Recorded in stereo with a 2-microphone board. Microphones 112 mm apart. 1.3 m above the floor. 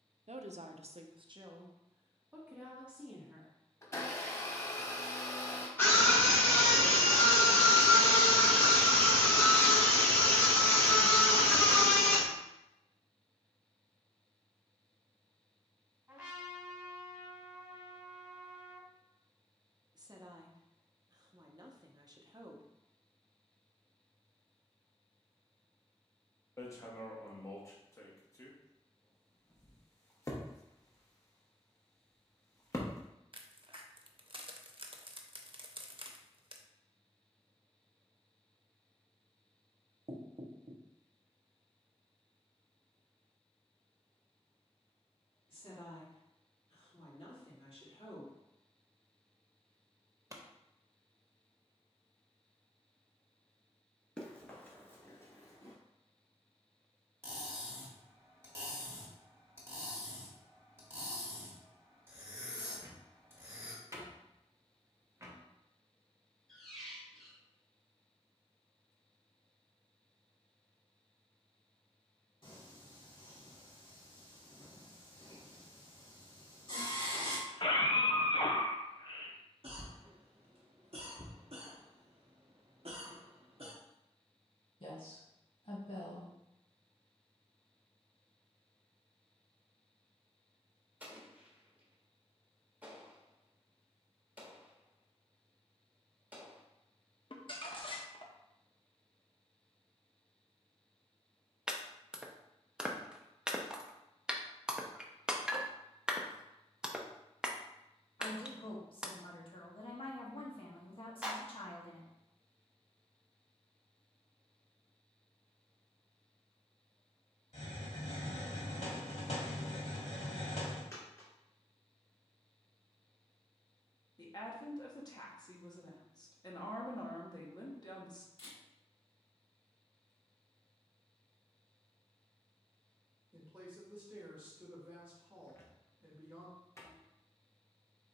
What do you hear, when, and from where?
0.3 s a woman speaking: 75° right (ahead or behind), 0.5 m; by 3.6 s 5° right (ahead or behind), 1.5 m
3.8 s a blender: 30° left (ahead or behind), 1.0 m
5.8 s a scream: 20° left (ahead or behind), 1.4 m
16.1 s a trumpet: 15° right (ahead or behind), 2.5 m
19.9 s a woman speaking: 35° right (ahead or behind), 0.8 m
26.6 s hammering: 25° left (ahead or behind), 0.9 m
33.3 s a crack: 50° right (ahead or behind), 0.5 m
40.1 s knocking: 65° right (ahead or behind), 0.5 m
45.5 s a woman speaking: 55° left (ahead or behind), 2.5 m
50.3 s a pop: 30° right (ahead or behind), 0.6 m
54.2 s running footsteps: 10° left (ahead or behind), 1.3 m; by 55.8 s 30° left (ahead or behind), 1.6 m
57.2 s cutlery clinking: 20° right (ahead or behind), 1.6 m
62.7 s a cupboard door: 25° right (ahead or behind), 0.9 m
66.5 s a squeak: 5° left (ahead or behind), 1.6 m
72.4 s singing: 45° left (ahead or behind), 2.0 m
77.5 s a scream: 45° left (ahead or behind), 0.9 m
79.6 s a cough: 55° right (ahead or behind), 0.7 m
84.8 s a woman speaking: 70° left (ahead or behind), 1.3 m
91.0 s an explosion: 15° right (ahead or behind), 1.2 m
97.3 s crumpling: 50° left (ahead or behind), 0.7 m
101.7 s chopping: 5° right (ahead or behind), 0.5 m
108.2 s a woman speaking: 50° left (ahead or behind), 1.3 m
111.2 s a clap: 10° right (ahead or behind), 1.0 m
117.5 s a hiss: 75° left (ahead or behind), 1.7 m
120.9 s a dropped coin: 25° left (ahead or behind), 1.7 m
124.2 s a woman speaking: 35° left (ahead or behind), 1.1 m
128.4 s a camera shutter: 55° left (ahead or behind), 1.7 m
133.3 s a woman speaking: 15° right (ahead or behind), 1.7 m
135.5 s a cupboard door: 25° left (ahead or behind), 0.8 m